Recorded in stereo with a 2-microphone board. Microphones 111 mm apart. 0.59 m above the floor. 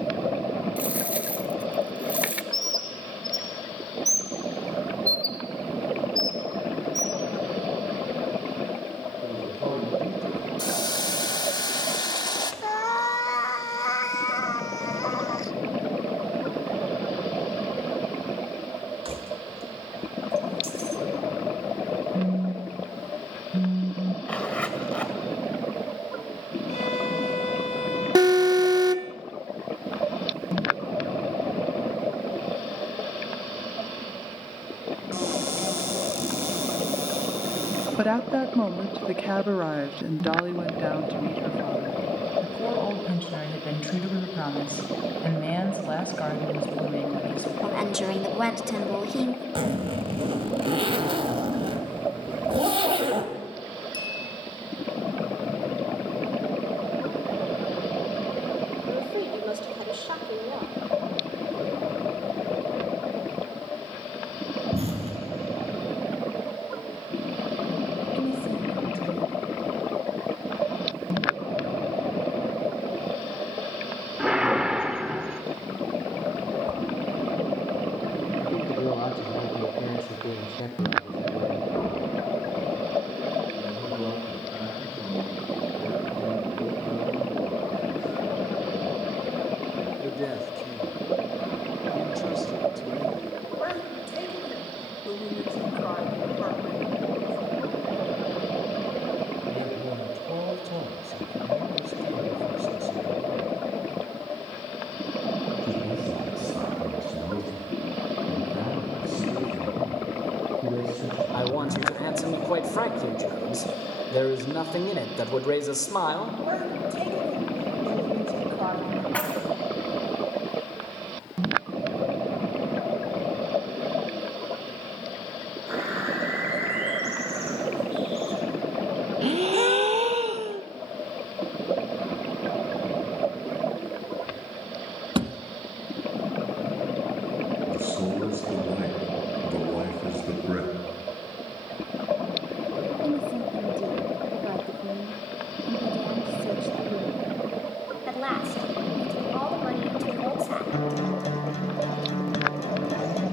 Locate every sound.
0.8 s a dropped coin: 15° right (ahead or behind), 0.7 m
2.5 s a bird: 30° right (ahead or behind), 1.7 m
9.2 s a man speaking: 75° right (ahead or behind), 9 m
10.6 s a hiss: 40° left (ahead or behind), 1.2 m
12.6 s a cat meowing: 30° left (ahead or behind), 0.6 m
19.1 s keys jangling: 55° right (ahead or behind), 1.5 m
22.1 s a phone buzzing: 20° right (ahead or behind), 0.6 m
24.2 s a zipper: 10° left (ahead or behind), 1.9 m
26.7 s a violin: 80° left, 3 m
28.1 s an alarm: 35° right (ahead or behind), 0.5 m
35.1 s a cupboard door: 20° right (ahead or behind), 5.5 m
38.0 s a woman speaking: 10° right (ahead or behind), 0.8 m
42.4 s a woman speaking: 15° left (ahead or behind), 3 m
47.6 s a woman speaking: 5° right (ahead or behind), 1.4 m
49.5 s a zipper: 50° right (ahead or behind), 1.9 m
53.9 s a clink: 40° left (ahead or behind), 3.5 m
58.9 s a woman speaking: 45° right (ahead or behind), 2.5 m
64.7 s an explosion: 65° right (ahead or behind), 4.5 m
68.2 s a woman speaking: 55° left (ahead or behind), 3.5 m
74.2 s a whoosh: 5° right (ahead or behind), 2 m
76.7 s a whoosh: 40° right (ahead or behind), 3 m
78.4 s a man speaking: 45° left (ahead or behind), 1.5 m
81.8 s knocking: 30° left (ahead or behind), 6.5 m
83.6 s a man speaking: 15° right (ahead or behind), 8 m
90.0 s a man speaking: centre (ahead or behind), 1.3 m
93.5 s a woman speaking: 20° left (ahead or behind), 2.5 m
99.5 s a man speaking: 75° right (ahead or behind), 3.5 m
105.6 s a man speaking: 35° right (ahead or behind), 6.5 m
111.3 s a man speaking: 35° left (ahead or behind), 2 m
116.4 s a woman speaking: 60° right (ahead or behind), 4.5 m
119.1 s keys jangling: 15° left (ahead or behind), 4 m
125.7 s a bird: 25° right (ahead or behind), 9 m
129.2 s a gasp: 70° right (ahead or behind), 1.0 m
135.2 s a thud: 50° right (ahead or behind), 0.9 m
137.7 s a man speaking: 20° right (ahead or behind), 6.5 m
143.0 s a woman speaking: 40° right (ahead or behind), 1.2 m
148.1 s a woman speaking: 5° right (ahead or behind), 3.5 m
150.7 s a guitar: 70° left (ahead or behind), 4.5 m